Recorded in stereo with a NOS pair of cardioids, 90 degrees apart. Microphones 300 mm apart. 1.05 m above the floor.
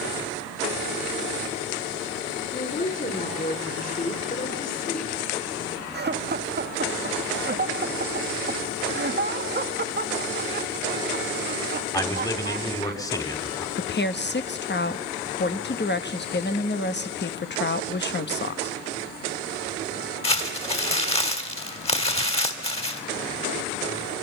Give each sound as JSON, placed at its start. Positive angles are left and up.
{"t": 2.5, "sound": "a woman speaking", "azimuth_deg": 30, "distance_m": 4.0}
{"t": 5.9, "sound": "laughter", "azimuth_deg": -35, "distance_m": 1.8}
{"t": 11.9, "sound": "a man speaking", "azimuth_deg": 10, "distance_m": 3.0}
{"t": 13.8, "sound": "a woman speaking", "azimuth_deg": 35, "distance_m": 1.1}
{"t": 20.2, "sound": "crumpling", "azimuth_deg": 20, "distance_m": 3.0}